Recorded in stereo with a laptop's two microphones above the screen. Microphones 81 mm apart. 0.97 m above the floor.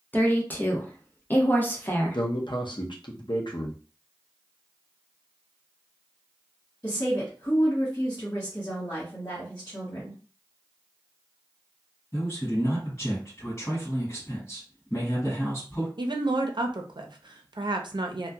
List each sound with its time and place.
0.1 s a woman speaking: 20° left (ahead or behind), 0.6 m
2.1 s a man speaking: 70° left (ahead or behind), 0.5 m
6.8 s a woman speaking: 50° left (ahead or behind), 1.2 m
12.1 s a man speaking: 30° left (ahead or behind), 1.6 m
16.0 s a woman speaking: 65° right (ahead or behind), 0.5 m